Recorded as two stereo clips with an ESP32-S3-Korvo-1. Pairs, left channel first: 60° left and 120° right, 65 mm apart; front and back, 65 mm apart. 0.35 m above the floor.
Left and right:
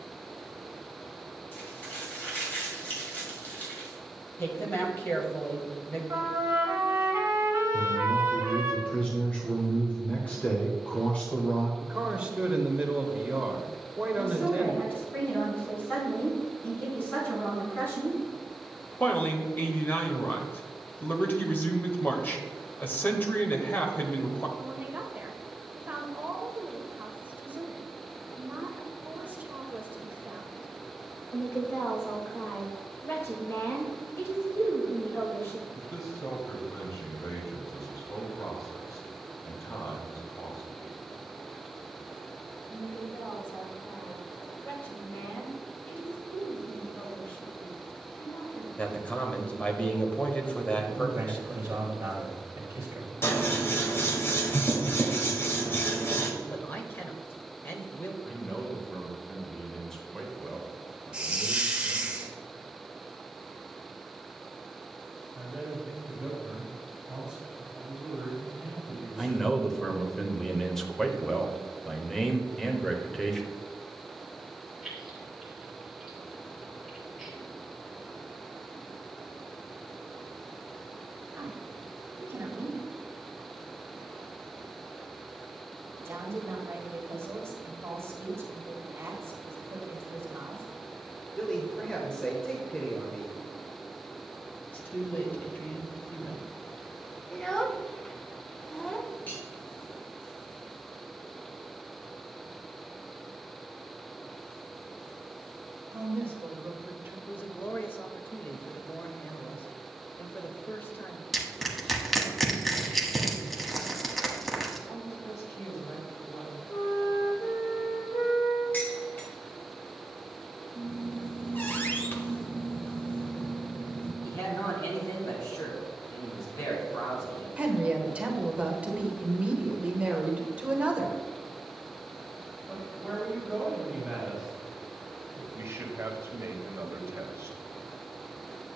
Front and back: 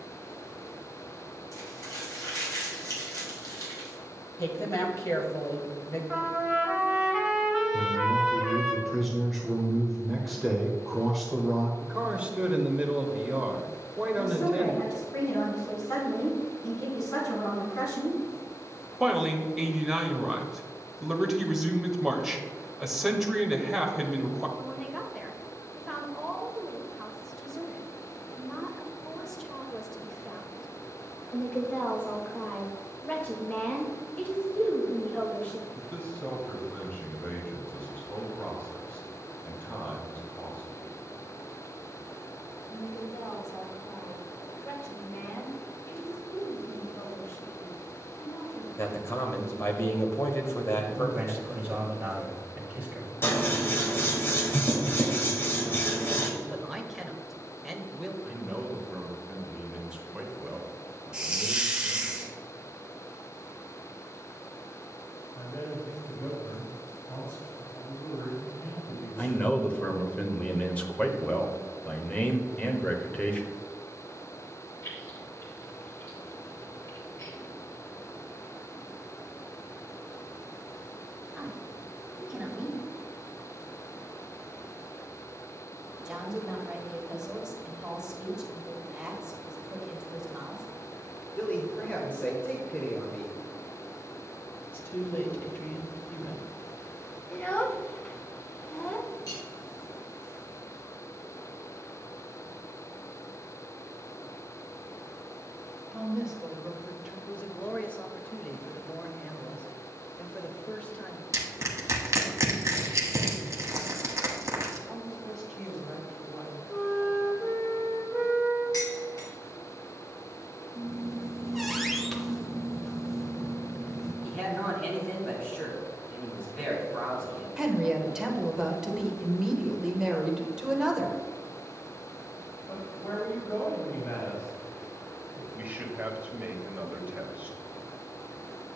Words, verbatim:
Take them out carefully. When they walked away, the prisoners were moved the next day across the rock. The car stood in the middle of the yard, quite I'm unattended. Sorry I had to spring it on so suddenly and give you such a wrong impression. Finally, eighty-nine arrived. Liberty resumed its march. A century and a half had been required. When they got there, they found all the little houses deserted. Not a poorest child was to be found. And the gazelles all cried, "Wretched man, it is you whom the ogre should." This self-replenishing invasion was a slow process, and time was costly. And the gazelles all cried, "Wretched man, it is you whom the ogre should." That the Commons, by being appointed for that purpose, put his arms about her and kissed her. But I cannot, and will not. You know the brother Fenelon's quite well. I know the firm of Findlay and Ince quite well, by name and reputation. John did not write the epistles, and Paul's speech in the book of Acts was put into his mouth. Billy, for heaven's sake, take pity on me. It's too late, Adrian. You know. You know? Huh? Oh, Miss Goldberg was a glorious opportunity for the born animals, and for the first time. He hadn't on anything but a shirt, and he was very frowsy. Henrietta Temple about to be immediately married to another. But where are you going, Madam? We should have to make another test.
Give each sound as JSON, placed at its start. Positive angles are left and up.
{"t": 1.5, "sound": "crumpling", "azimuth_deg": 0, "distance_m": 3.5}
{"t": 4.4, "sound": "a woman speaking", "azimuth_deg": 15, "distance_m": 1.6}
{"t": 6.1, "sound": "a trumpet", "azimuth_deg": -95, "distance_m": 1.4}
{"t": 7.7, "sound": "a man speaking", "azimuth_deg": 90, "distance_m": 1.2}
{"t": 11.8, "sound": "a man speaking", "azimuth_deg": -150, "distance_m": 1.0}
{"t": 14.2, "sound": "a woman speaking", "azimuth_deg": 0, "distance_m": 3.0}
{"t": 19.0, "sound": "a man speaking", "azimuth_deg": 100, "distance_m": 1.0}
{"t": 24.6, "sound": "a woman speaking", "azimuth_deg": -80, "distance_m": 1.2}
{"t": 31.3, "sound": "a woman speaking", "azimuth_deg": 45, "distance_m": 1.3}
{"t": 35.8, "sound": "a man speaking", "azimuth_deg": 55, "distance_m": 1.6}
{"t": 42.7, "sound": "a woman speaking", "azimuth_deg": 15, "distance_m": 1.9}
{"t": 48.8, "sound": "a man speaking", "azimuth_deg": 0, "distance_m": 1.1}
{"t": 50.8, "sound": "a man speaking", "azimuth_deg": -140, "distance_m": 1.4}
{"t": 53.2, "sound": "scissors", "azimuth_deg": 30, "distance_m": 1.2}
{"t": 56.5, "sound": "a man speaking", "azimuth_deg": 95, "distance_m": 1.0}
{"t": 58.2, "sound": "a man speaking", "azimuth_deg": 125, "distance_m": 1.4}
{"t": 61.1, "sound": "a hiss", "azimuth_deg": -140, "distance_m": 1.2}
{"t": 65.3, "sound": "a man speaking", "azimuth_deg": -40, "distance_m": 2.5}
{"t": 69.2, "sound": "a man speaking", "azimuth_deg": -15, "distance_m": 0.9}
{"t": 74.8, "sound": "keys jangling", "azimuth_deg": -35, "distance_m": 2.5}
{"t": 81.4, "sound": "a woman speaking", "azimuth_deg": -110, "distance_m": 1.6}
{"t": 86.0, "sound": "a woman speaking", "azimuth_deg": -110, "distance_m": 1.9}
{"t": 91.4, "sound": "a man speaking", "azimuth_deg": 5, "distance_m": 1.2}
{"t": 94.6, "sound": "a woman speaking", "azimuth_deg": 20, "distance_m": 1.3}
{"t": 97.3, "sound": "a child speaking", "azimuth_deg": 0, "distance_m": 0.6}
{"t": 99.3, "sound": "cutlery clinking", "azimuth_deg": -5, "distance_m": 3.0}
{"t": 105.9, "sound": "a woman speaking", "azimuth_deg": -110, "distance_m": 1.3}
{"t": 107.3, "sound": "a man speaking", "azimuth_deg": 50, "distance_m": 0.9}
{"t": 111.3, "sound": "crushing", "azimuth_deg": 145, "distance_m": 1.3}
{"t": 114.9, "sound": "a woman speaking", "azimuth_deg": 90, "distance_m": 3.5}
{"t": 116.7, "sound": "a flute", "azimuth_deg": 65, "distance_m": 2.5}
{"t": 118.7, "sound": "dishes clattering", "azimuth_deg": 0, "distance_m": 2.5}
{"t": 120.8, "sound": "a squeak", "azimuth_deg": 85, "distance_m": 0.9}
{"t": 124.2, "sound": "a man speaking", "azimuth_deg": 70, "distance_m": 2.0}
{"t": 127.6, "sound": "a woman speaking", "azimuth_deg": -120, "distance_m": 1.2}
{"t": 132.7, "sound": "a man speaking", "azimuth_deg": -35, "distance_m": 2.5}
{"t": 135.6, "sound": "a man speaking", "azimuth_deg": -130, "distance_m": 1.2}